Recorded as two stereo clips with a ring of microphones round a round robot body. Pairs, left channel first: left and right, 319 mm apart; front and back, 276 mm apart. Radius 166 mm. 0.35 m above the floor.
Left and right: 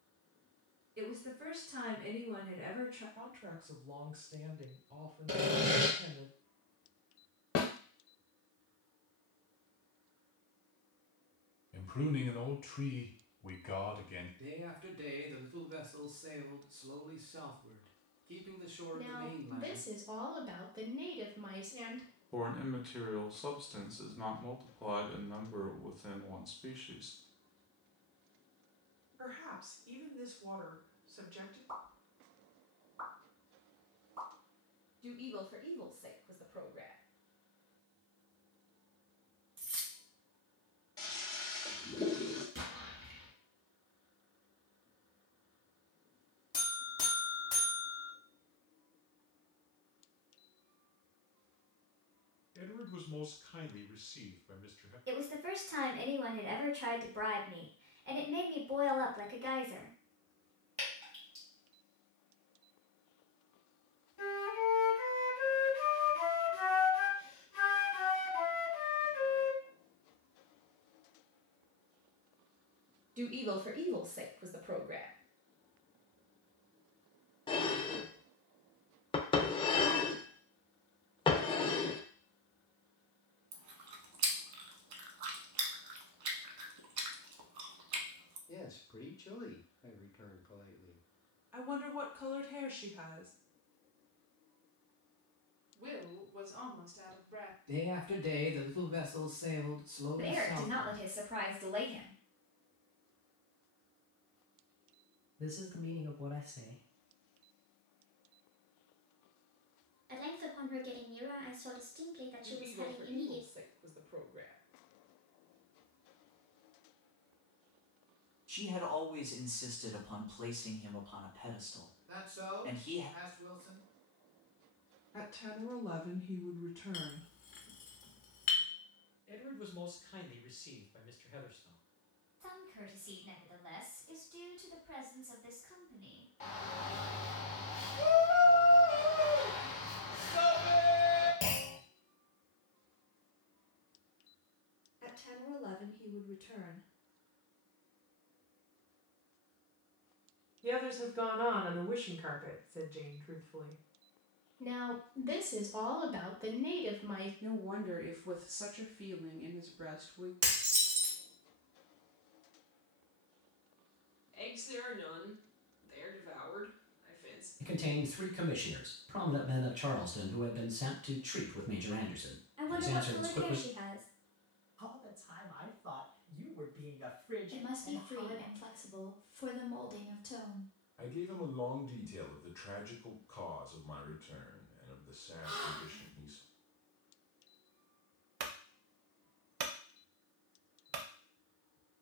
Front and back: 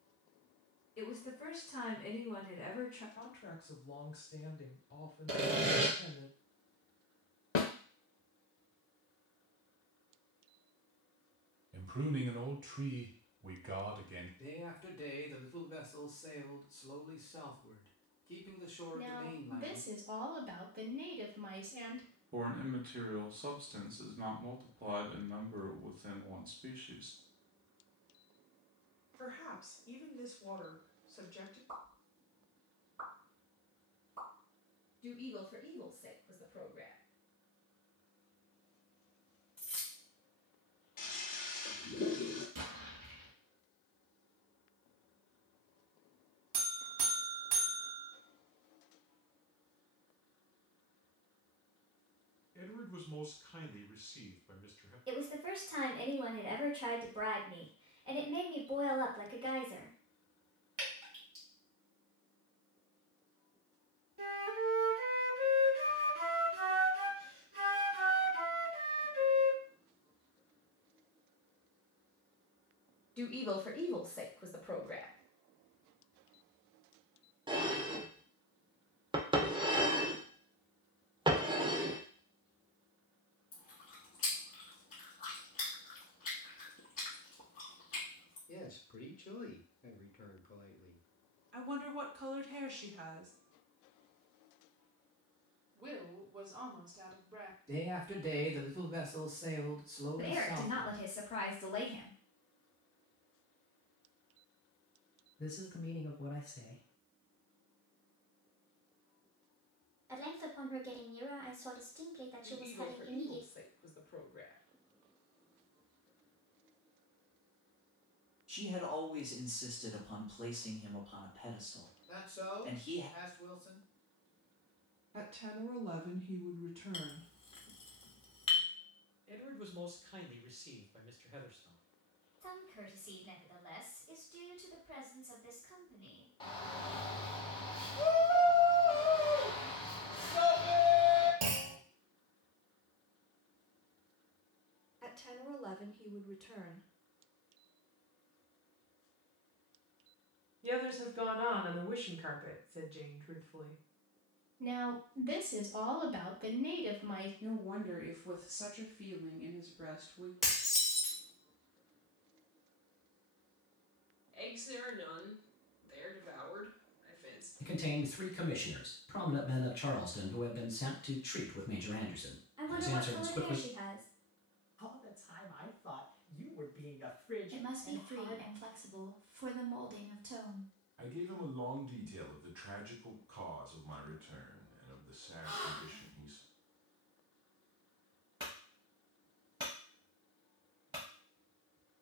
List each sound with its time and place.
1.0 s a woman speaking: 50° right, 1.7 m
3.1 s a woman speaking: 35° right, 1.1 m
5.3 s sawing: 155° right, 1.5 m
7.5 s a snare drum: 45° left, 0.6 m
11.7 s a man speaking: 145° left, 1.3 m
14.4 s a man speaking: 70° right, 1.1 m
18.9 s a woman speaking: 160° right, 1.1 m
22.3 s a man speaking: straight behind, 0.9 m
29.2 s a woman speaking: 75° right, 1.4 m
31.7 s a pop: 130° right, 2 m
35.0 s a woman speaking: 60° right, 1.4 m
39.6 s keys jangling: 80° right, 0.7 m
41.0 s a toilet flushing: 20° left, 0.9 m
42.5 s an explosion: 145° right, 1.1 m
46.5 s a buzzer: 170° left, 0.9 m
52.5 s a man speaking: 75° left, 1.1 m
55.1 s a woman speaking: 120° right, 1.1 m
60.8 s dripping: 155° right, 1.7 m
64.2 s a flute: 120° left, 1.0 m
73.2 s a woman speaking: 80° right, 0.8 m
77.5 s dishes clattering: 135° left, 0.5 m
83.5 s chewing: 65° right, 0.6 m
88.5 s a man speaking: 20° left, 0.9 m
91.5 s a woman speaking: 170° right, 1.0 m
95.8 s a woman speaking: 110° right, 1.8 m
97.7 s a man speaking: 115° right, 1.9 m
100.2 s a woman speaking: 45° right, 0.9 m
105.4 s a man speaking: 30° right, 1.3 m
110.1 s a woman speaking: 110° right, 1.0 m
112.4 s a woman speaking: 30° right, 1.0 m
118.5 s a man speaking: 95° right, 1.9 m
122.1 s a man speaking: 75° right, 1.2 m
125.1 s a woman speaking: 155° left, 0.9 m
126.9 s a clink: 55° left, 0.7 m
129.3 s a man speaking: 130° left, 1.0 m
132.4 s a woman speaking: 115° right, 2 m
136.4 s a shout: 50° left, 1.1 m
141.4 s a clunk: 145° left, 0.6 m
145.0 s a woman speaking: 85° left, 0.9 m
150.6 s a woman speaking: 160° right, 1.2 m
154.6 s a woman speaking: 165° right, 1.1 m
157.4 s a woman speaking: 95° right, 1.7 m
160.4 s dishes clattering: 90° right, 0.8 m
164.3 s a woman speaking: 135° left, 1.5 m
167.6 s a man speaking: 35° right, 1.3 m
172.6 s a woman speaking: 135° right, 0.8 m
174.8 s a man speaking: 75° right, 2 m
177.5 s a woman speaking: 160° left, 1.2 m
181.0 s a man speaking: 170° left, 1.3 m
185.4 s a gasp: 80° right, 2.0 m
188.4 s a clunk: 105° right, 0.5 m